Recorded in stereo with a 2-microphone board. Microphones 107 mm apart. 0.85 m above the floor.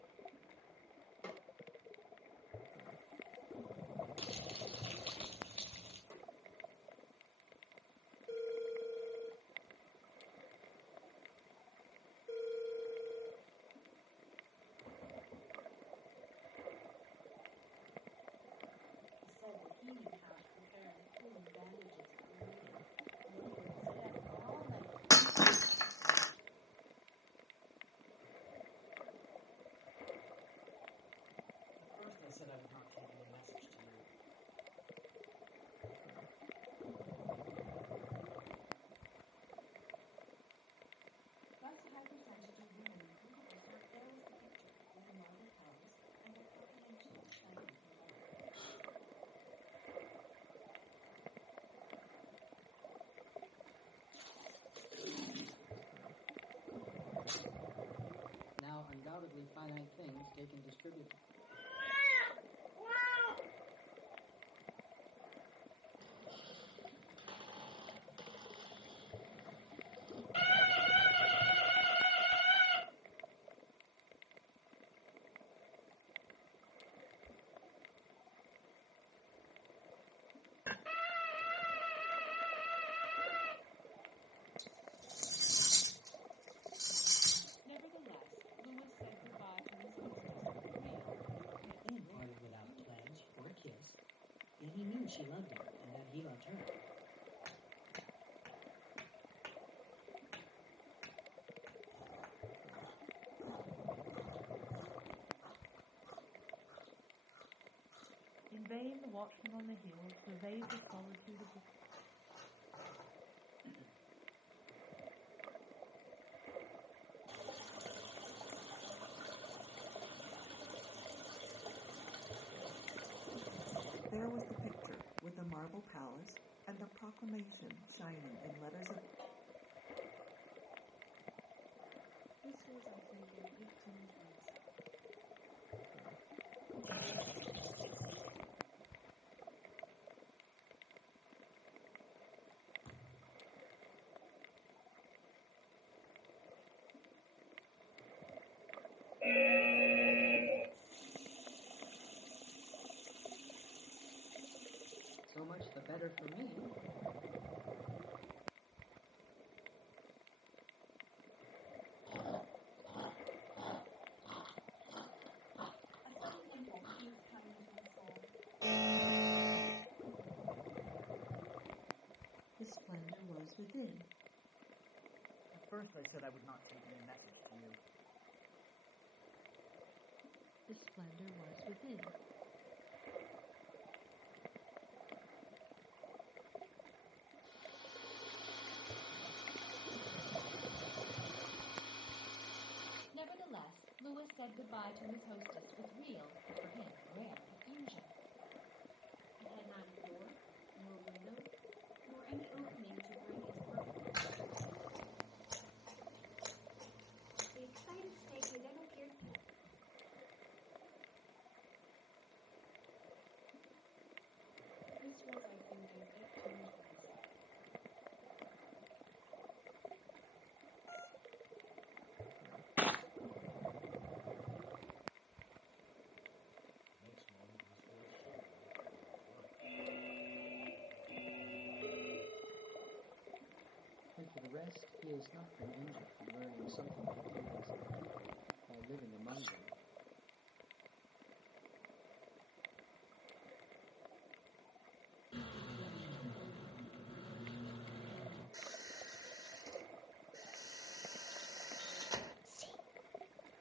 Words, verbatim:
Undoubtedly finite things taken distributed. She loved him, and that he loved her. In vain the watchman on the hill surveyed the solitude of the There was the picture, with the marble palace, and the proclamation shining in letters of... This was, I think, in eighteen So much the better for me. The splendor was within. At first I said I would not take any message to you. The splendor was within. Louis said goodbye to his hostess with real, but for him, rare effusion. It had neither door, nor window, nor any opening to bring its purpose. The excited state they never cared for. This was, I think, in eighteen twenty-seven. For the rest, he has not been injured from learning something of the feelings of the people while living among them.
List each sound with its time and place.
1.2 s a snare drum: 10° left (ahead or behind), 2.5 m
4.2 s crumpling: 70° right (ahead or behind), 1.6 m
6.1 s a snare drum: 25° right (ahead or behind), 1.9 m
8.3 s a phone ringing: 35° left (ahead or behind), 3 m
14.8 s knocking: 70° left (ahead or behind), 2.5 m
19.2 s a woman speaking: 70° right (ahead or behind), 2.5 m
25.1 s breaking glass: 30° left (ahead or behind), 0.5 m
31.8 s a man speaking: 80° left, 2 m
41.6 s a woman speaking: 55° left (ahead or behind), 4.5 m
43.9 s a woman speaking: 75° left (ahead or behind), 2 m
47.1 s a pop: 40° left (ahead or behind), 4 m
48.5 s breathing: 50° left (ahead or behind), 4.5 m
54.1 s tape being pulled: 65° right (ahead or behind), 2.5 m
58.6 s a man speaking: 55° left (ahead or behind), 1.4 m
60.1 s a cat meowing: 10° left (ahead or behind), 1.9 m
66.0 s a squeak: 55° right (ahead or behind), 1.6 m
70.3 s a scream: 75° left (ahead or behind), 2.5 m
77.2 s knocking: 20° right (ahead or behind), 0.6 m
80.8 s a scream: 5° left (ahead or behind), 1.0 m
84.6 s cutlery clinking: 35° right (ahead or behind), 1.0 m
87.7 s a woman speaking: 70° left (ahead or behind), 0.8 m
91.8 s a man speaking: 65° left (ahead or behind), 1.6 m
97.5 s hammering: 25° right (ahead or behind), 2.5 m
101.9 s chewing: 30° left (ahead or behind), 3 m
108.5 s a woman speaking: 15° right (ahead or behind), 0.9 m
110.6 s scissors: 35° left (ahead or behind), 2.5 m
113.6 s throat clearing: 50° right (ahead or behind), 0.7 m
117.3 s dripping: 60° right (ahead or behind), 1.5 m
124.1 s a woman speaking: 25° left (ahead or behind), 1.1 m
129.2 s a snare drum: 60° left (ahead or behind), 4.5 m
132.4 s a woman speaking: 40° left (ahead or behind), 1.0 m
136.8 s a crack: 15° left (ahead or behind), 2 m
142.8 s a thud: 60° left (ahead or behind), 2.5 m
149.2 s an alarm: 15° right (ahead or behind), 1.8 m
150.7 s a running tap: 70° right (ahead or behind), 0.7 m
155.3 s a man speaking: 50° left (ahead or behind), 1.0 m
162.1 s chewing: 50° left (ahead or behind), 1.9 m
166.0 s a woman speaking: 50° left (ahead or behind), 5 m
168.6 s a buzzer: 35° right (ahead or behind), 0.7 m
172.6 s a woman speaking: 35° left (ahead or behind), 1.1 m
175.5 s a man speaking: 20° left (ahead or behind), 0.7 m
180.7 s a woman speaking: 10° right (ahead or behind), 0.5 m
187.4 s a hair dryer: 45° left (ahead or behind), 2.5 m
193.1 s a woman speaking: 50° left (ahead or behind), 1.2 m
199.4 s a woman speaking: 25° left (ahead or behind), 1.7 m
204.1 s scissors: 45° right (ahead or behind), 3 m
207.5 s a woman speaking: centre (ahead or behind), 2.5 m
209.2 s a cough: 50° left (ahead or behind), 4.5 m
215.0 s a woman speaking: 50° left (ahead or behind), 4.5 m
220.9 s a doorbell: 30° left (ahead or behind), 0.8 m
222.8 s crushing: 15° right (ahead or behind), 0.6 m
226.9 s a man speaking: 70° left (ahead or behind), 3 m
229.6 s an alarm: 70° left (ahead or behind), 1.7 m
231.8 s a phone ringing: 55° right (ahead or behind), 2.5 m
234.2 s a man speaking: 45° right (ahead or behind), 0.8 m
239.3 s a clink: 50° left (ahead or behind), 0.7 m
245.3 s a drill: 60° left (ahead or behind), 5 m
248.5 s a squeak: 35° right (ahead or behind), 0.6 m
252.4 s whispering: centre (ahead or behind), 0.7 m